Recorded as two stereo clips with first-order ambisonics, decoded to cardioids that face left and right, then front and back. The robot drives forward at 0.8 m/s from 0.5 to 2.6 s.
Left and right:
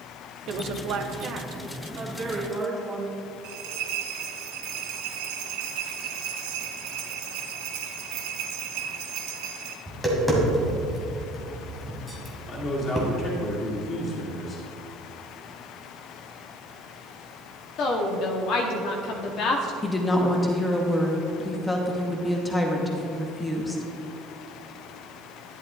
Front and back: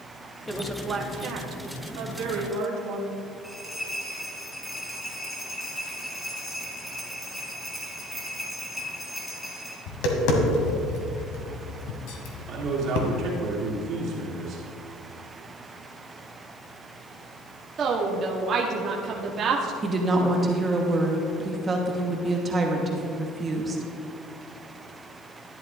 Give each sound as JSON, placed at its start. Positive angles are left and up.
{"t": 0.5, "sound": "a woman speaking", "azimuth_deg": -75, "distance_m": 0.6}
{"t": 3.4, "sound": "a bell", "azimuth_deg": -85, "distance_m": 1.3}
{"t": 9.9, "sound": "tapping", "azimuth_deg": 0, "distance_m": 1.5}
{"t": 12.5, "sound": "a man speaking", "azimuth_deg": 145, "distance_m": 2.0}
{"t": 17.8, "sound": "a woman speaking", "azimuth_deg": 125, "distance_m": 0.9}
{"t": 19.8, "sound": "a woman speaking", "azimuth_deg": 150, "distance_m": 0.9}